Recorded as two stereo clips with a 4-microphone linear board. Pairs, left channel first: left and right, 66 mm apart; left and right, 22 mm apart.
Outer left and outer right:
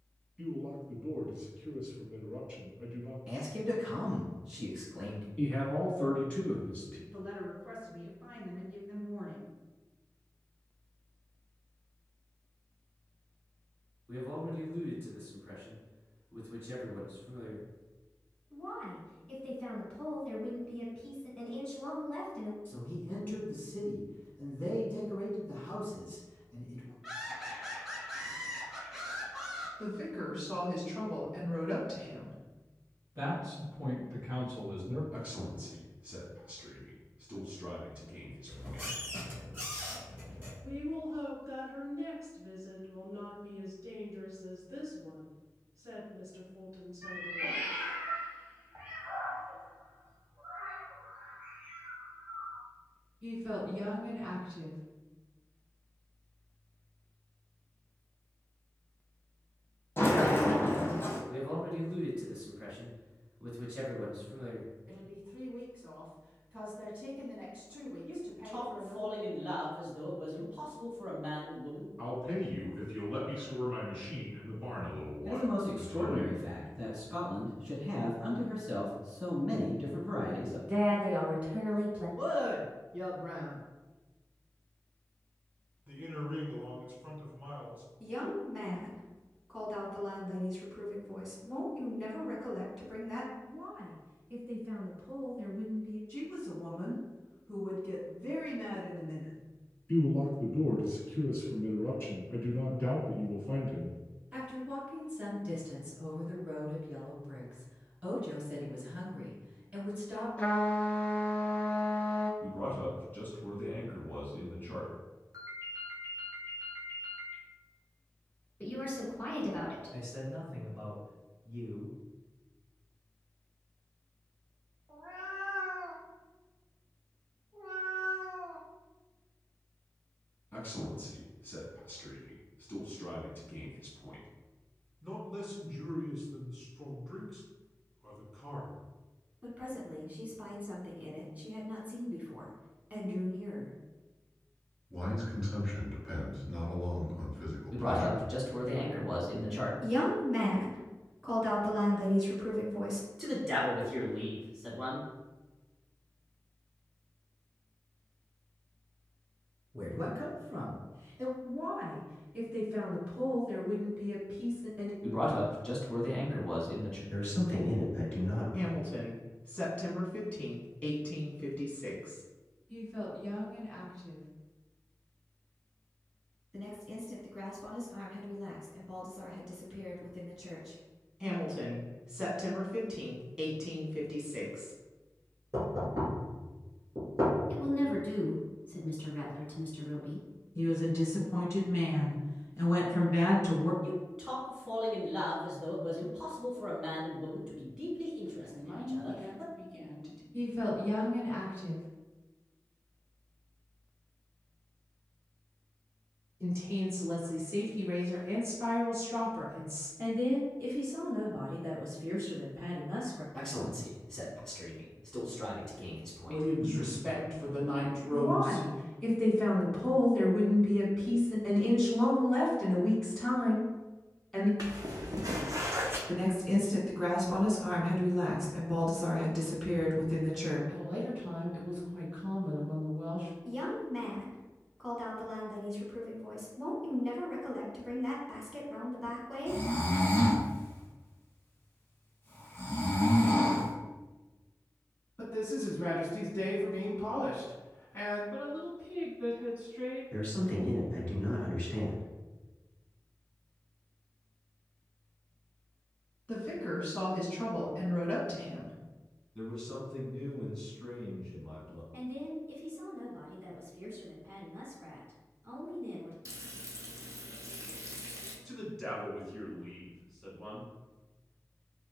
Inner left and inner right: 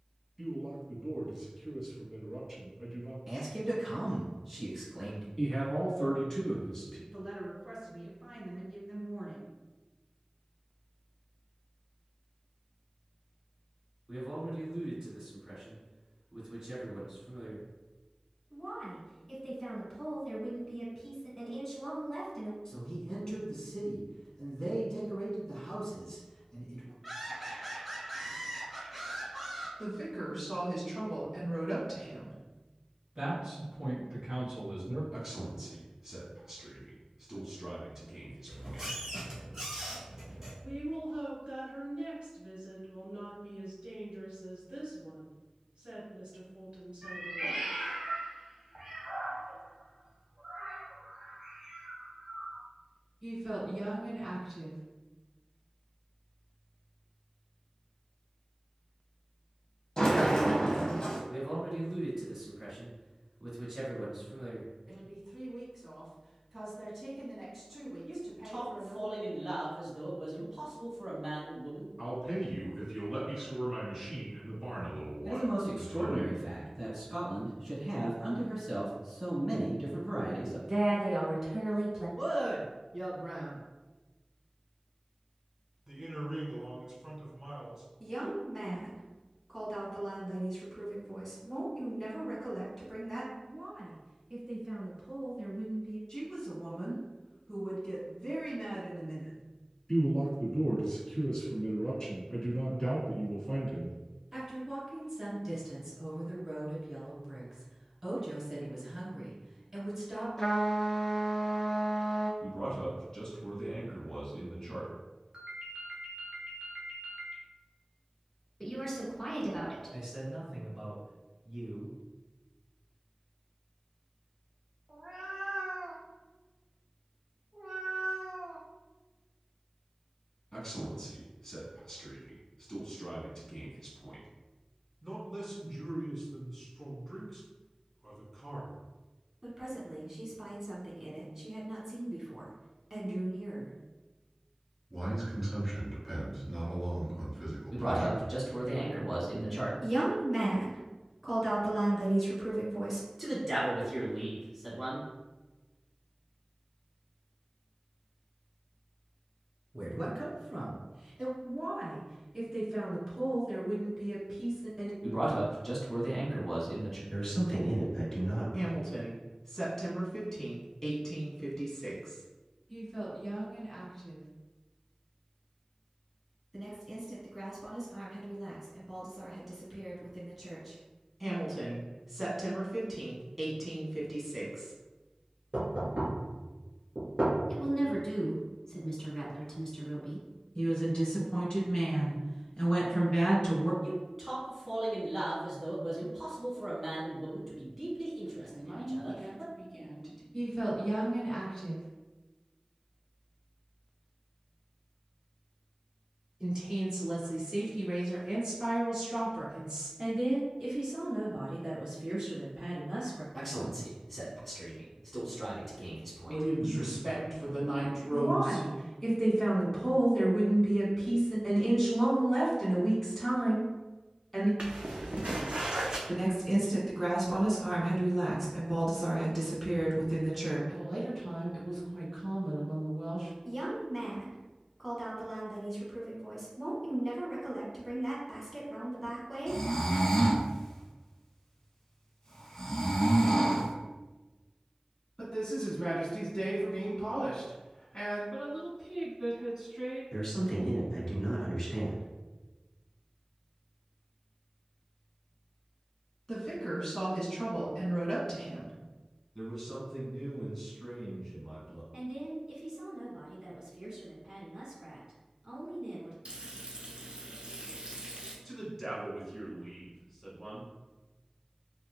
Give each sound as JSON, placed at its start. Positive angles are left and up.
{"t": 0.4, "sound": "a man speaking", "side_deg": -15, "distance_m": 1.0}
{"t": 3.3, "sound": "a man speaking", "side_deg": -15, "distance_m": 1.9}
{"t": 5.4, "sound": "a man speaking", "side_deg": 20, "distance_m": 1.2}
{"t": 7.1, "sound": "a woman speaking", "side_deg": -15, "distance_m": 1.3}
{"t": 14.1, "sound": "a man speaking", "side_deg": -35, "distance_m": 1.9}
{"t": 18.5, "sound": "a woman speaking", "side_deg": 15, "distance_m": 1.5}
{"t": 22.6, "sound": "a man speaking", "side_deg": 30, "distance_m": 1.3}
{"t": 27.0, "sound": "laughter", "side_deg": 0, "distance_m": 1.4}
{"t": 29.8, "sound": "a woman speaking", "side_deg": 5, "distance_m": 1.3}
{"t": 33.1, "sound": "a man speaking", "side_deg": -55, "distance_m": 1.9}
{"t": 35.1, "sound": "a man speaking", "side_deg": -15, "distance_m": 1.0}
{"t": 38.5, "sound": "a squeak", "side_deg": -30, "distance_m": 1.4}
{"t": 40.6, "sound": "a woman speaking", "side_deg": -55, "distance_m": 1.8}
{"t": 47.0, "sound": "a cat meowing", "side_deg": -25, "distance_m": 1.7}
{"t": 53.2, "sound": "a woman speaking", "side_deg": -15, "distance_m": 1.9}
{"t": 60.0, "sound": "a sliding door", "side_deg": 35, "distance_m": 0.9}
{"t": 61.3, "sound": "a man speaking", "side_deg": -20, "distance_m": 1.5}
{"t": 64.9, "sound": "a woman speaking", "side_deg": -20, "distance_m": 1.5}
{"t": 68.1, "sound": "a man speaking", "side_deg": -20, "distance_m": 1.0}
{"t": 72.0, "sound": "a man speaking", "side_deg": -25, "distance_m": 1.9}
{"t": 75.2, "sound": "a man speaking", "side_deg": -15, "distance_m": 2.0}
{"t": 80.7, "sound": "a woman speaking", "side_deg": -20, "distance_m": 1.4}
{"t": 82.2, "sound": "a man speaking", "side_deg": -15, "distance_m": 1.0}
{"t": 85.9, "sound": "a man speaking", "side_deg": -25, "distance_m": 1.2}
{"t": 88.0, "sound": "a woman speaking", "side_deg": 0, "distance_m": 1.4}
{"t": 93.4, "sound": "a woman speaking", "side_deg": -30, "distance_m": 1.3}
{"t": 96.1, "sound": "a woman speaking", "side_deg": 30, "distance_m": 1.2}
{"t": 99.9, "sound": "a man speaking", "side_deg": 35, "distance_m": 1.7}
{"t": 104.3, "sound": "a woman speaking", "side_deg": -20, "distance_m": 1.8}
{"t": 110.4, "sound": "a trumpet", "side_deg": 20, "distance_m": 0.6}
{"t": 112.4, "sound": "a man speaking", "side_deg": 30, "distance_m": 1.5}
{"t": 115.3, "sound": "a ringtone", "side_deg": -60, "distance_m": 1.2}
{"t": 118.6, "sound": "a woman speaking", "side_deg": 25, "distance_m": 1.5}
{"t": 119.9, "sound": "a man speaking", "side_deg": -35, "distance_m": 2.0}
{"t": 124.9, "sound": "a cat meowing", "side_deg": -45, "distance_m": 1.6}
{"t": 130.5, "sound": "a man speaking", "side_deg": 30, "distance_m": 1.3}
{"t": 135.0, "sound": "a man speaking", "side_deg": 0, "distance_m": 1.5}
{"t": 139.4, "sound": "a woman speaking", "side_deg": -25, "distance_m": 1.1}
{"t": 144.9, "sound": "a man speaking", "side_deg": 5, "distance_m": 1.6}
{"t": 147.7, "sound": "a man speaking", "side_deg": -5, "distance_m": 1.2}
{"t": 149.8, "sound": "a woman speaking", "side_deg": -10, "distance_m": 1.7}
{"t": 153.2, "sound": "a man speaking", "side_deg": -5, "distance_m": 1.1}
{"t": 159.7, "sound": "a man speaking", "side_deg": -50, "distance_m": 1.7}
{"t": 161.4, "sound": "a woman speaking", "side_deg": -20, "distance_m": 1.8}
{"t": 165.0, "sound": "a man speaking", "side_deg": 10, "distance_m": 1.0}
{"t": 167.1, "sound": "a man speaking", "side_deg": 25, "distance_m": 1.9}
{"t": 168.5, "sound": "a woman speaking", "side_deg": 20, "distance_m": 1.1}
{"t": 172.7, "sound": "a woman speaking", "side_deg": 10, "distance_m": 1.6}
{"t": 176.5, "sound": "a woman speaking", "side_deg": -15, "distance_m": 1.8}
{"t": 181.2, "sound": "a woman speaking", "side_deg": -10, "distance_m": 1.0}
{"t": 185.5, "sound": "knocking", "side_deg": -55, "distance_m": 1.9}
{"t": 187.5, "sound": "a woman speaking", "side_deg": 30, "distance_m": 1.3}
{"t": 190.6, "sound": "a woman speaking", "side_deg": 50, "distance_m": 1.8}
{"t": 193.8, "sound": "a man speaking", "side_deg": -10, "distance_m": 1.5}
{"t": 198.4, "sound": "a woman speaking", "side_deg": 0, "distance_m": 1.2}
{"t": 200.3, "sound": "a woman speaking", "side_deg": 35, "distance_m": 1.6}
{"t": 206.4, "sound": "a woman speaking", "side_deg": -40, "distance_m": 1.9}
{"t": 210.0, "sound": "a woman speaking", "side_deg": -45, "distance_m": 2.0}
{"t": 213.3, "sound": "a man speaking", "side_deg": 10, "distance_m": 1.3}
{"t": 216.3, "sound": "a woman speaking", "side_deg": -10, "distance_m": 1.5}
{"t": 218.1, "sound": "a woman speaking", "side_deg": 5, "distance_m": 1.5}
{"t": 224.6, "sound": "footsteps", "side_deg": -80, "distance_m": 0.9}
{"t": 226.1, "sound": "a woman speaking", "side_deg": 0, "distance_m": 1.9}
{"t": 230.7, "sound": "a woman speaking", "side_deg": -10, "distance_m": 1.6}
{"t": 233.4, "sound": "a woman speaking", "side_deg": -5, "distance_m": 1.1}
{"t": 239.5, "sound": "snoring", "side_deg": 30, "distance_m": 0.8}
{"t": 245.2, "sound": "a man speaking", "side_deg": 35, "distance_m": 1.3}
{"t": 248.3, "sound": "a woman speaking", "side_deg": -25, "distance_m": 1.7}
{"t": 250.1, "sound": "a man speaking", "side_deg": 20, "distance_m": 1.7}
{"t": 256.3, "sound": "a woman speaking", "side_deg": 20, "distance_m": 1.0}
{"t": 259.4, "sound": "a man speaking", "side_deg": 10, "distance_m": 1.6}
{"t": 261.9, "sound": "a woman speaking", "side_deg": -40, "distance_m": 1.4}
{"t": 266.2, "sound": "frying", "side_deg": -55, "distance_m": 0.7}
{"t": 268.4, "sound": "a man speaking", "side_deg": 5, "distance_m": 1.4}